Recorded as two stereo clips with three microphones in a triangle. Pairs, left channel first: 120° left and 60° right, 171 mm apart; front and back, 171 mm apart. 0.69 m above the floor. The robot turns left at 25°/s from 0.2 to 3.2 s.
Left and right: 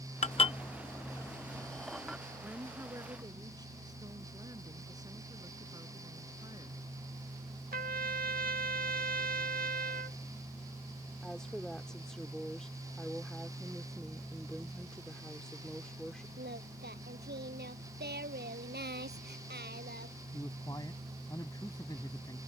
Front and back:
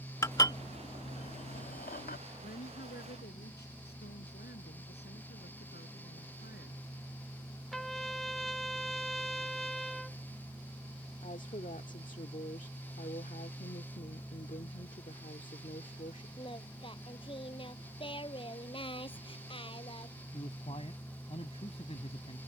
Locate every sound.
0.2 s dishes clattering: 75° left; by 2.2 s 25° left
2.4 s a woman speaking: 25° left; by 6.8 s 5° left
7.7 s a trumpet: 90° right
11.2 s a woman speaking: 35° left
16.4 s singing: 60° right
20.3 s a man speaking: 55° left